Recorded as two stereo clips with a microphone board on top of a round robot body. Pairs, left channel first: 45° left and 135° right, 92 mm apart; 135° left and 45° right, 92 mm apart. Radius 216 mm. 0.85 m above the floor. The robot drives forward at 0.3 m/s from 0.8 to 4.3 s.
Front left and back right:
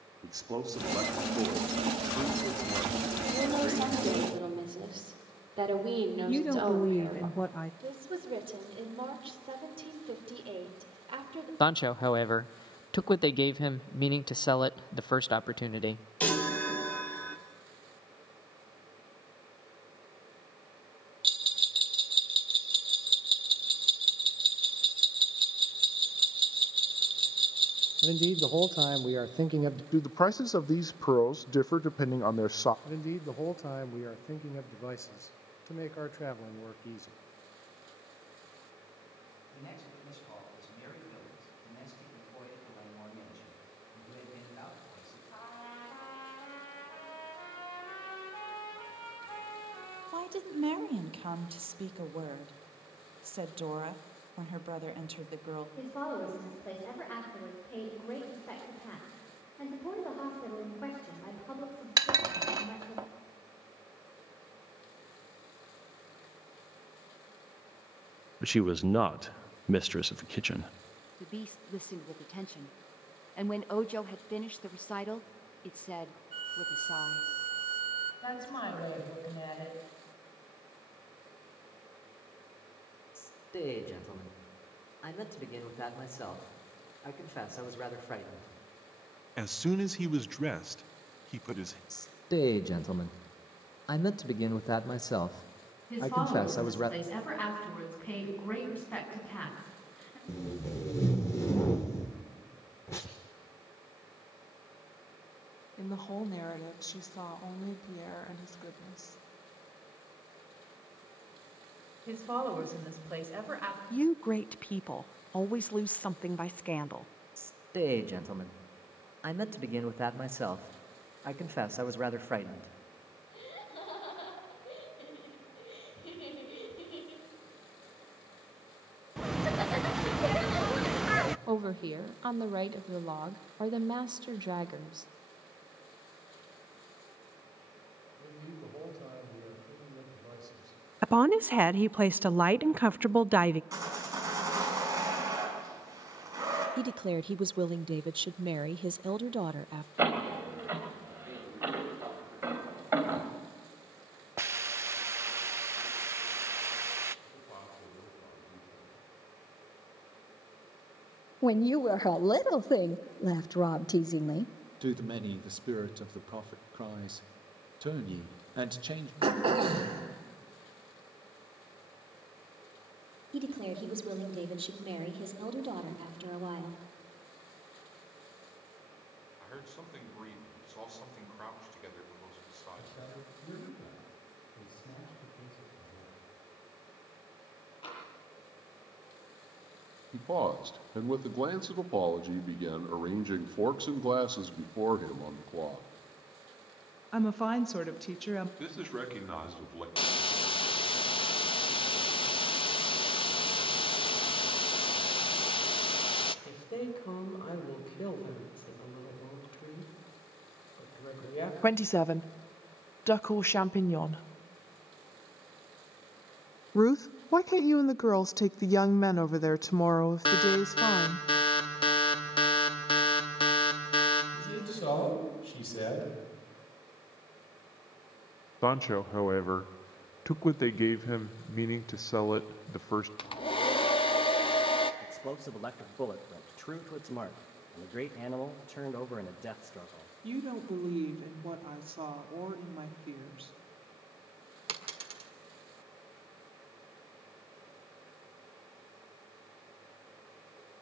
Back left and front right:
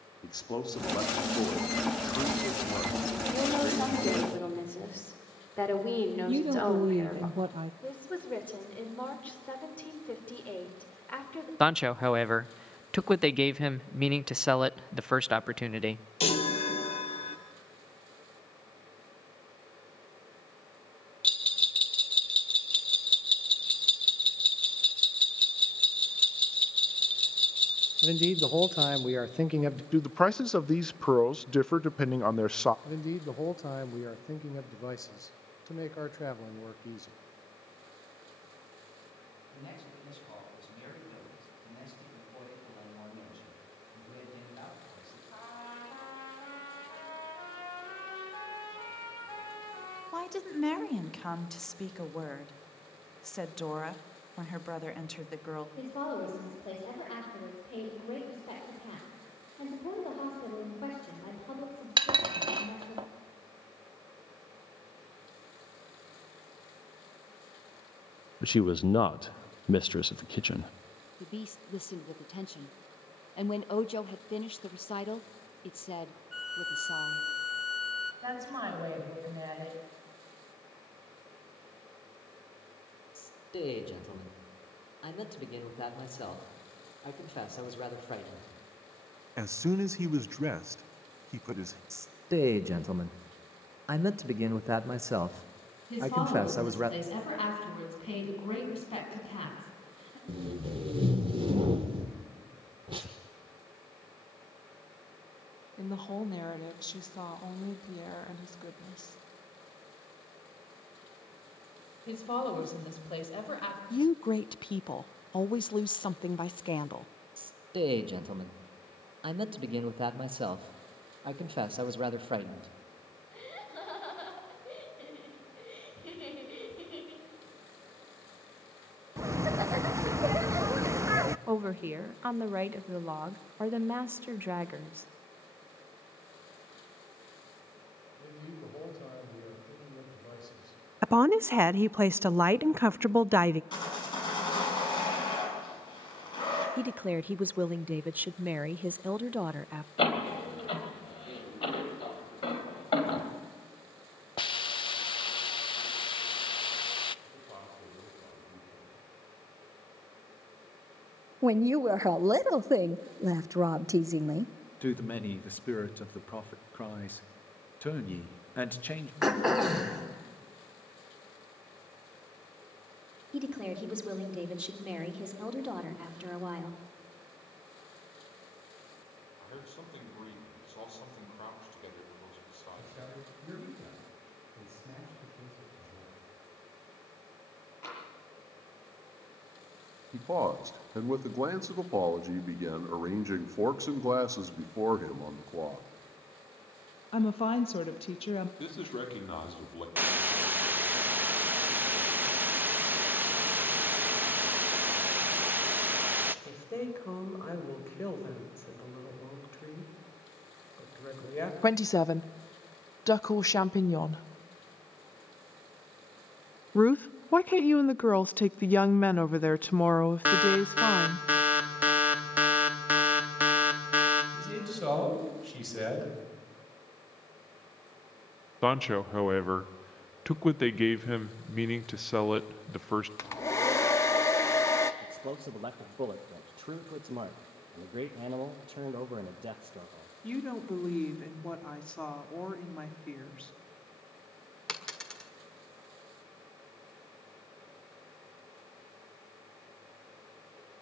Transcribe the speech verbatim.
Explosive left forward. True to its mark. There are no Sunday, little missus. That a ween knows its own paragraph. I... This was written in March seventeen fifty-eight. After the... Sancho, however, took what they gave him, meaning to sell it the first opportunity. But indeed, the whole time we are thinking of... Do the prices of these pearls differ depending on their size? But indeed, the whole time we are thinking of devices to make our traveling work easy. The next witness call is Mary Williams, domestic employee for Langmore Mansion, who had been about twice a... Why didn't Marion come to speak a word? Said Dora, when her brother entered the girl. His followers in this place ever afterwards paid great respect to Pat, and supported the hospital in question by public subscription and met with... But she was not mistress of the kitchen. The beast listened with attention, and when Ojo had finished the recital, it said with a sigh, "That's my way of looking at it." Stay, gentlemen. I meant to begin with that myself. I confess I was rather frightened. As soon as he was dressed, he put his... Stay, gentlemen. I meant to begin with that myself. His I confess I was rather... ever afterwards paid great respect to Pat. In the whole narrative, she saw only Pierre and his goodness. His followers in this place ever act... You great people always lose something by scandal. Stay, gentlemen. I meant to begin with that myself. I confess I was rather frightened. Over here, on the right of the log, are the master draggers. Indeed, the whole time we are thinking of devices. Upon his head he placed a light and comfortable diving. He declared he was willing David should marry his elder daughter after. When you were a little thing, laughed Rob teasingly. To the many the spirit of the prophet cries, turn ye and change. He declared he was willing David should marry his elder daughter after a while. I heard something breathe, saw something crouched together close beside me. Shouted, Eureka! They smashed the cases together. He paused, and with a glance of apology began arranging forks and glasses before him on the cloth. I'm a fine sort of teacher. I'm this is recognized with what... If they come, I will kill them, said the little oak tree. But directly after... twenty-seven. Duck au champignon. Ruth, why can't you and the girls take the young men over there tomorrow if the day is fine? Is it so? She said. Sancho, however, took what they gave him, meaning to sell it the first... Explosive electric bullet went true to its mark, and the great animal turned over in a death struggle. You don't believe in what I saw or in my fears.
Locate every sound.
0.2 s a man speaking: straight behind, 2.5 m
3.3 s a woman speaking: 155° right, 4.5 m; by 7.3 s 160° right, 4.5 m
6.3 s a woman speaking: 25° right, 0.7 m
7.8 s a woman speaking: 150° right, 3.5 m
11.6 s a man speaking: 35° left, 0.6 m
16.2 s a chime: 120° left, 0.6 m
21.2 s a bell: 150° right, 2.5 m
28.0 s a man speaking: 125° right, 1.0 m
29.9 s a man speaking: 55° left, 0.7 m
32.9 s a man speaking: 95° left, 1.2 m
39.5 s a man speaking: 95° left, 8.5 m
45.3 s a trumpet: 90° left, 8.5 m
50.1 s a woman speaking: 140° right, 1.3 m
55.8 s a woman speaking: 115° left, 4.5 m
62.0 s dishes clattering: 85° right, 1.2 m
68.4 s a man speaking: 140° left, 0.5 m
71.2 s a woman speaking: 120° left, 1.0 m
76.3 s a violin: 135° right, 0.6 m
78.2 s a woman speaking: 10° left, 4.5 m
83.2 s a man speaking: 110° left, 2.5 m
89.4 s a man speaking: 50° right, 0.9 m
91.9 s a man speaking: 10° left, 1.1 m
95.9 s a woman speaking: 120° left, 8.5 m
100.3 s tape being pulled: 15° right, 0.6 m
105.8 s a woman speaking: 95° left, 1.7 m
112.1 s a woman speaking: 155° left, 4 m
113.9 s a woman speaking: 120° left, 0.6 m
117.4 s a man speaking: 70° right, 1.5 m
123.3 s laughter: 60° left, 6 m
129.2 s laughter: 50° right, 0.7 m
131.5 s a woman speaking: 110° right, 1.3 m
138.2 s a man speaking: straight behind, 5.5 m
141.0 s a woman speaking: 85° right, 0.6 m
143.7 s sawing: 170° left, 7 m
146.8 s a woman speaking: 115° right, 0.6 m
150.0 s a door slam: 160° left, 3.5 m
154.4 s a hiss: 165° left, 0.6 m
157.2 s a man speaking: 75° left, 5 m
161.4 s a woman speaking: 5° left, 0.8 m
164.8 s a man speaking: 155° right, 1.6 m
169.2 s throat clearing: 130° right, 3 m
173.3 s a woman speaking: 125° right, 4 m
179.4 s a man speaking: 130° left, 5 m
182.8 s a man speaking: 20° left, 7.5 m
187.8 s tapping: 70° left, 8.5 m
190.1 s a man speaking: 100° right, 1.5 m
197.1 s a woman speaking: 135° left, 1.1 m
198.6 s a man speaking: 145° left, 3.5 m
200.0 s a hiss: 25° left, 0.9 m
206.4 s a woman speaking: 70° left, 4.5 m
211.6 s a woman speaking: 100° left, 0.9 m
216.8 s a woman speaking: 70° left, 0.6 m
220.2 s an alarm: 25° left, 2.5 m
224.3 s a man speaking: 45° left, 7.5 m
228.6 s a man speaking: 40° left, 0.9 m
233.2 s a hair dryer: 75° left, 0.8 m
235.0 s a man speaking: 20° right, 1.4 m
240.2 s a woman speaking: 145° right, 2.5 m
244.7 s a dropped coin: 145° right, 1.8 m